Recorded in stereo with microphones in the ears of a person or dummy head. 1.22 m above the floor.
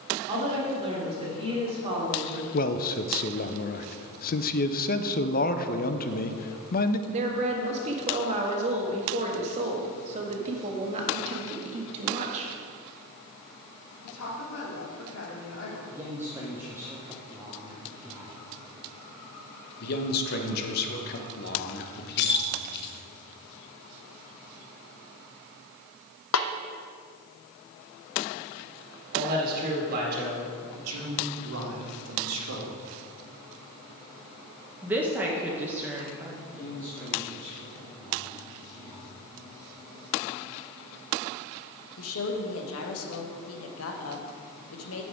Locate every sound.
0.3 s a woman speaking: 30° right (ahead or behind), 2.5 m
2.5 s a man speaking: 45° left (ahead or behind), 0.5 m
7.1 s a woman speaking: 35° right (ahead or behind), 1.4 m
14.0 s a woman speaking: 85° left, 3 m
15.9 s a man speaking: 10° right (ahead or behind), 0.8 m
19.8 s a man speaking: 55° left (ahead or behind), 1.3 m
22.2 s keys jangling: 55° left (ahead or behind), 0.6 m
26.3 s a snare drum: 80° left, 0.6 m
29.1 s a man speaking: 50° right (ahead or behind), 1.7 m
30.7 s a man speaking: 75° right (ahead or behind), 2 m
34.8 s a woman speaking: 10° right (ahead or behind), 1.1 m
36.5 s a man speaking: 15° left (ahead or behind), 3.5 m
42.0 s a woman speaking: 75° left (ahead or behind), 1.5 m